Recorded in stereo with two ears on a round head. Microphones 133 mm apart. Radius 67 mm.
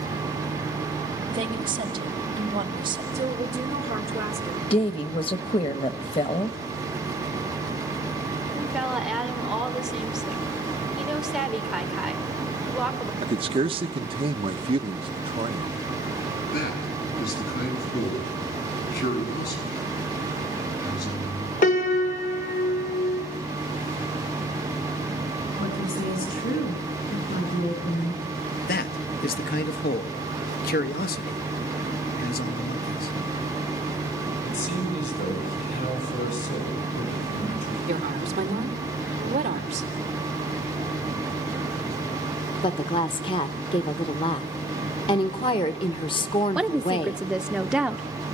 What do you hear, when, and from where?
1.3 s a woman speaking: 35° right (ahead or behind), 4 m
3.1 s a woman speaking: 20° right (ahead or behind), 3.5 m
4.7 s a woman speaking: 35° left (ahead or behind), 1.3 m
8.5 s a woman speaking: 5° right (ahead or behind), 3 m
13.2 s a man speaking: 40° right (ahead or behind), 1.2 m
16.5 s a man speaking: 80° left, 8 m
21.6 s a piano: 65° left (ahead or behind), 3 m
25.6 s a woman speaking: 70° left (ahead or behind), 9.5 m
28.7 s a man speaking: 70° left (ahead or behind), 1.1 m
34.5 s a man speaking: 65° left (ahead or behind), 6 m
37.9 s a woman speaking: 55° right (ahead or behind), 3.5 m
42.6 s a woman speaking: 35° left (ahead or behind), 1.1 m
46.5 s a woman speaking: 5° right (ahead or behind), 0.7 m